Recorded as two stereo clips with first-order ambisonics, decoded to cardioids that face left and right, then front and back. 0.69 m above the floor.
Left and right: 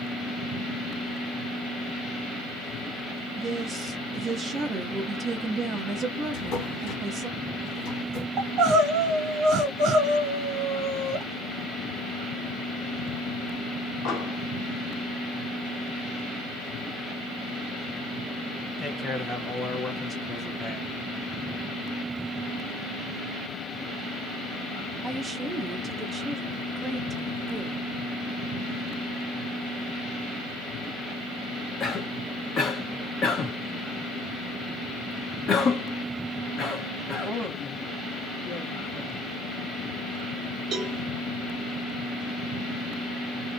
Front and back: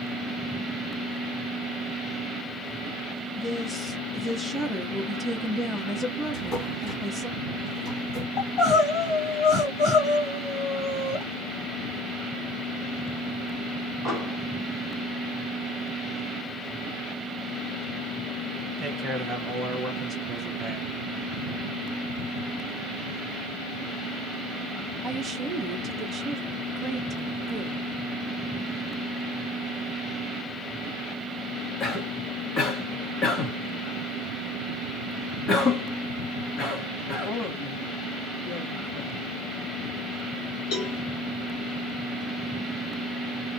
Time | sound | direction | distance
3.4 | a woman speaking | 80° right | 0.7 m
6.3 | a drawer | 60° left | 1.2 m
8.4 | crying | 50° right | 1.1 m
14.1 | an explosion | 75° left | 1.6 m
18.8 | a man speaking | 135° left | 0.9 m
25.0 | a woman speaking | 145° right | 0.5 m
31.8 | a cough | 40° left | 1.0 m
37.2 | a woman speaking | 40° left | 0.9 m
40.7 | a cowbell | 35° right | 1.0 m